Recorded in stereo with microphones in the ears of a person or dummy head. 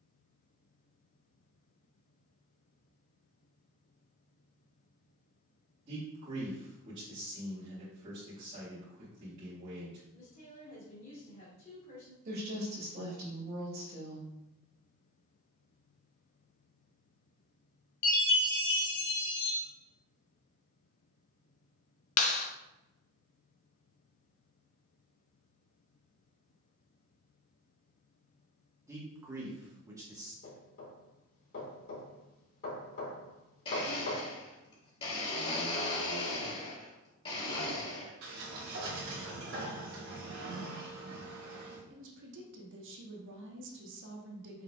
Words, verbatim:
Deep grief, which the scene had at first excited, quickly gave way to. Miss Taylor has been used to have two persons. There's justice left in the world still. Deep grief, which this. It was predicted that she would rise to sovereign dignity.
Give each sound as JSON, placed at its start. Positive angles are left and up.
{"t": 5.9, "sound": "a man speaking", "side_deg": -35, "distance_m": 1.6}
{"t": 10.1, "sound": "a woman speaking", "side_deg": 45, "distance_m": 2.0}
{"t": 12.2, "sound": "a woman speaking", "side_deg": -45, "distance_m": 2.0}
{"t": 18.0, "sound": "a chime", "side_deg": 55, "distance_m": 1.5}
{"t": 22.2, "sound": "a clap", "side_deg": 40, "distance_m": 0.5}
{"t": 28.9, "sound": "a man speaking", "side_deg": -15, "distance_m": 1.2}
{"t": 30.4, "sound": "knocking", "side_deg": 55, "distance_m": 2.5}
{"t": 33.6, "sound": "a blender", "side_deg": 30, "distance_m": 1.4}
{"t": 38.2, "sound": "a sliding door", "side_deg": -70, "distance_m": 1.5}
{"t": 41.9, "sound": "a woman speaking", "side_deg": -60, "distance_m": 1.0}